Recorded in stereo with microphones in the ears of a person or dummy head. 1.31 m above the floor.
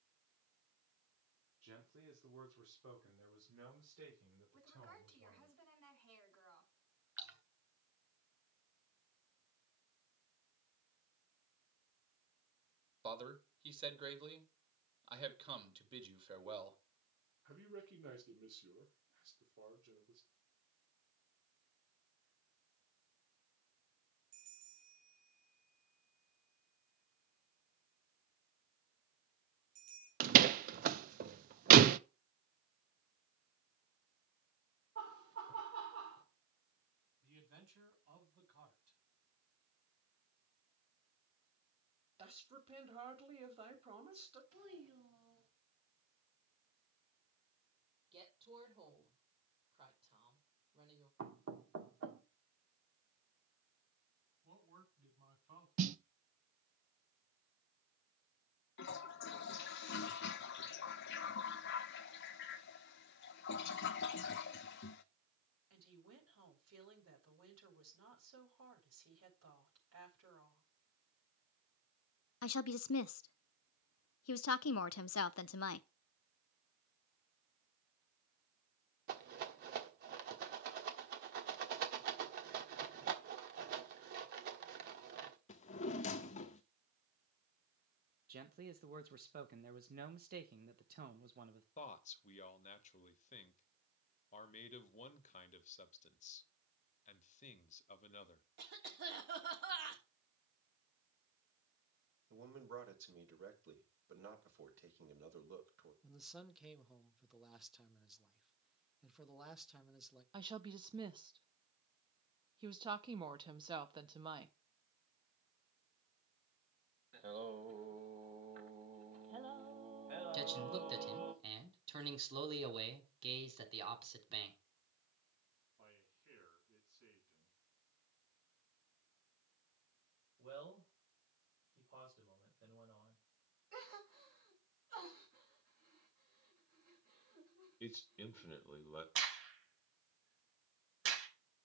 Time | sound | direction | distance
1.6 | a man speaking | 85° right | 3 m
4.5 | a woman speaking | 75° right (ahead or behind) | 9.5 m
7.2 | a splash | 10° right (ahead or behind) | 2.5 m
13.0 | a man speaking | 25° right (ahead or behind) | 2.5 m
17.4 | a man speaking | 70° right (ahead or behind) | 3.5 m
24.3 | a bell | 60° right (ahead or behind) | 5 m
30.2 | a door slam | 45° right (ahead or behind) | 0.7 m
35.0 | laughter | 80° right | 3.5 m
37.2 | a man speaking | 60° right (ahead or behind) | 8.5 m
42.2 | a woman speaking | 30° right (ahead or behind) | 3 m
44.5 | a child speaking | 85° right | 6 m
48.1 | a woman speaking | 30° right (ahead or behind) | 6 m
51.2 | knocking | 75° right (ahead or behind) | 1.8 m
54.4 | a man speaking | 45° right (ahead or behind) | 8 m
55.8 | a snare drum | 35° right (ahead or behind) | 0.6 m
58.8 | a toilet flushing | 60° left (ahead or behind) | 0.7 m
65.7 | a woman speaking | 85° right | 7 m
72.4 | a woman speaking | 80° left | 0.6 m
79.1 | a rattle | 50° right (ahead or behind) | 1.2 m
85.5 | a drawer | 35° left (ahead or behind) | 0.7 m
88.3 | a man speaking | 50° right (ahead or behind) | 1.2 m
91.8 | a man speaking | 45° left (ahead or behind) | 1.3 m
98.6 | a cough | 55° right (ahead or behind) | 2.5 m
102.3 | a man speaking | 65° right (ahead or behind) | 5 m
106.0 | a man speaking | centre (ahead or behind) | 1.0 m
110.3 | a woman speaking | 25° right (ahead or behind) | 0.8 m
117.1 | singing | 35° right (ahead or behind) | 1.9 m
120.3 | a man speaking | 30° right (ahead or behind) | 3 m
125.8 | a man speaking | 55° right (ahead or behind) | 8 m
130.4 | a man speaking | 60° right (ahead or behind) | 5.5 m
133.7 | a gasp | 45° right (ahead or behind) | 2.5 m
137.8 | a man speaking | 5° left (ahead or behind) | 1.4 m
139.2 | a crack | 75° right (ahead or behind) | 4 m